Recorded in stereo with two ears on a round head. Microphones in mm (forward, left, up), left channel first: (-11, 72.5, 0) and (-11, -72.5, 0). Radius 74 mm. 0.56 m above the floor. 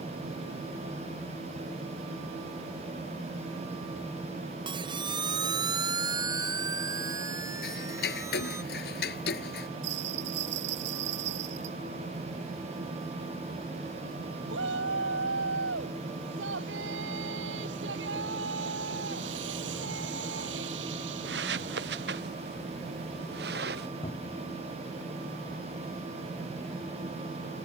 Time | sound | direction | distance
4.7 | a siren | 30° right (ahead or behind) | ?
7.6 | ticking | 65° left (ahead or behind) | ?
9.8 | a bell | 85° right | ?
14.5 | a shout | 80° right | ?
21.2 | footsteps | 70° right (ahead or behind) | ?
24.0 | a cupboard door | 25° left (ahead or behind) | ?